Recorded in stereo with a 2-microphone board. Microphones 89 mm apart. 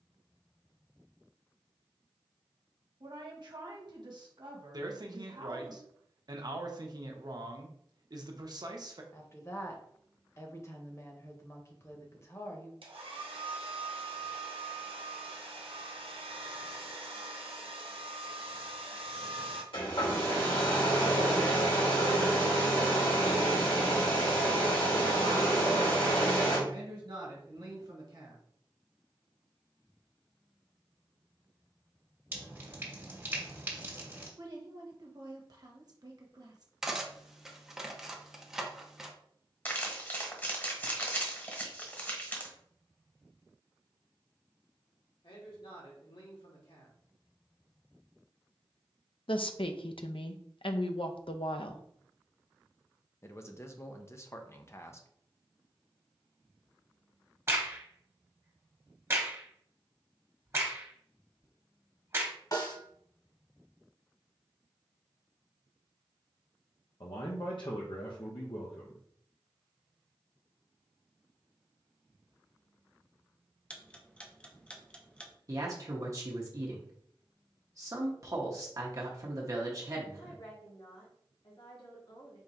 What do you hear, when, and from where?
3.0 s a woman speaking: 55° right (ahead or behind), 1.2 m
4.7 s a man speaking: 50° right (ahead or behind), 0.9 m
9.1 s a woman speaking: 30° left (ahead or behind), 1.0 m
12.8 s a hair dryer: 90° right, 0.9 m
19.7 s a hair dryer: 75° left (ahead or behind), 2 m
26.7 s a man speaking: 40° right (ahead or behind), 1.4 m
32.3 s dripping: 25° right (ahead or behind), 1.6 m
34.4 s a woman speaking: 50° right (ahead or behind), 1.2 m
36.8 s cutlery clinking: 5° right (ahead or behind), 0.7 m
39.6 s crumpling: 20° left (ahead or behind), 1.1 m
45.2 s a man speaking: 70° left (ahead or behind), 1.9 m
49.3 s a woman speaking: 75° left (ahead or behind), 0.5 m
53.2 s a man speaking: 30° left (ahead or behind), 0.6 m
57.5 s a crack: 30° right (ahead or behind), 1.0 m
62.5 s a snare drum: 50° left (ahead or behind), 1.6 m
67.0 s a man speaking: 60° left (ahead or behind), 0.7 m
73.7 s ticking: 10° left (ahead or behind), 0.6 m
75.5 s a man speaking: 40° right (ahead or behind), 0.9 m
80.2 s a woman speaking: 65° left (ahead or behind), 2.0 m